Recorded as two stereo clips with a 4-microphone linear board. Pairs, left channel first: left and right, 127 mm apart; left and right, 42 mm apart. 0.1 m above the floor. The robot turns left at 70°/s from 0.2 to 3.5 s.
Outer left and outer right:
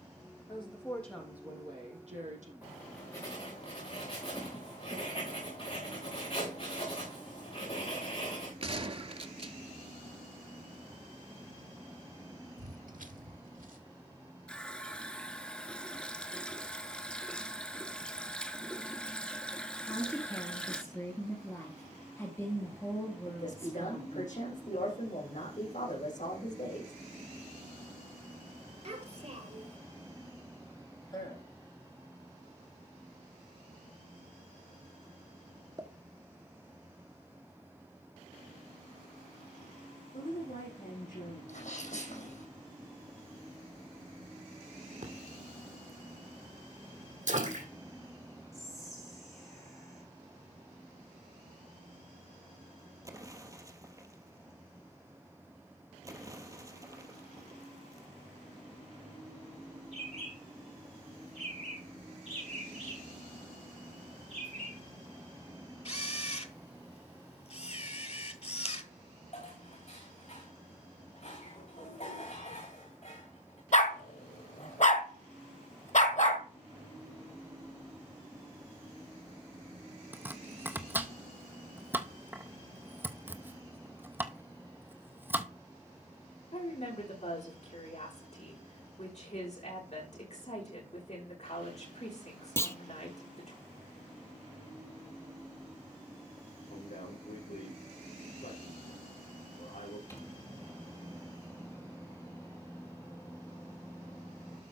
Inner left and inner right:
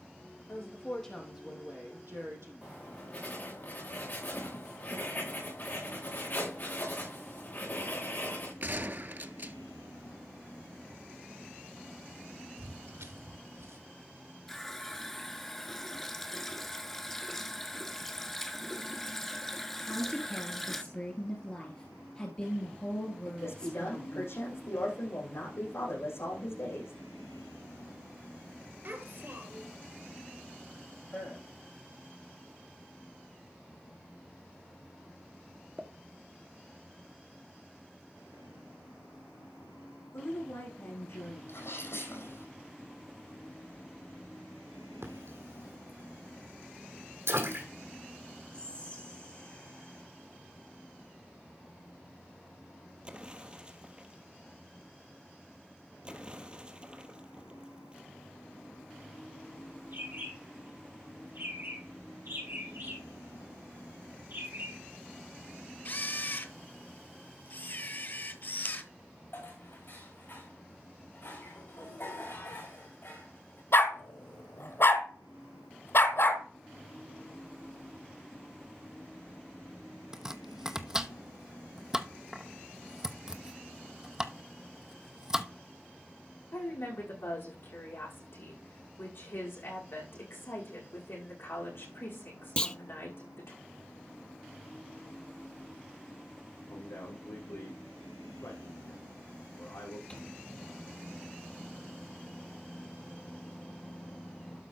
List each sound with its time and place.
0.5 s a woman speaking: 50° left, 3.5 m; by 2.5 s 95° right, 3.5 m
2.6 s writing: 170° right, 5 m; by 8.5 s 130° left, 5 m
8.6 s a gunshot: 50° right (ahead or behind), 0.5 m
12.6 s footsteps: 75° right (ahead or behind), 0.7 m; by 13.8 s 90° right, 1.8 m
14.5 s a running tap: 10° left (ahead or behind), 0.8 m
19.8 s a woman speaking: 20° left (ahead or behind), 1.8 m
23.2 s a man speaking: 70° left (ahead or behind), 5.5 m
28.8 s a child speaking: 55° right (ahead or behind), 1.9 m
31.0 s a man speaking: 35° left (ahead or behind), 4 m
35.8 s a pop: 30° right (ahead or behind), 0.8 m
40.1 s a woman speaking: 75° left (ahead or behind), 5.5 m
41.5 s a sneeze: 70° left (ahead or behind), 4.5 m
45.0 s a splash: 70° right (ahead or behind), 1.8 m
48.5 s whispering: 30° left (ahead or behind), 4.5 m
53.0 s an explosion: 25° right (ahead or behind), 1.1 m
59.9 s a bird: 60° right (ahead or behind), 4.5 m
65.8 s a camera shutter: 50° left (ahead or behind), 1.0 m
69.3 s dishes clattering: 55° left (ahead or behind), 7 m
73.7 s a dog barking: 70° left (ahead or behind), 1.2 m
80.1 s chopping: 15° right (ahead or behind), 0.7 m
86.5 s a woman speaking: 60° left (ahead or behind), 6 m
92.6 s a clunk: 20° left (ahead or behind), 0.6 m
96.7 s a man speaking: 75° left (ahead or behind), 6.5 m
100.1 s a microwave: 20° left (ahead or behind), 2.0 m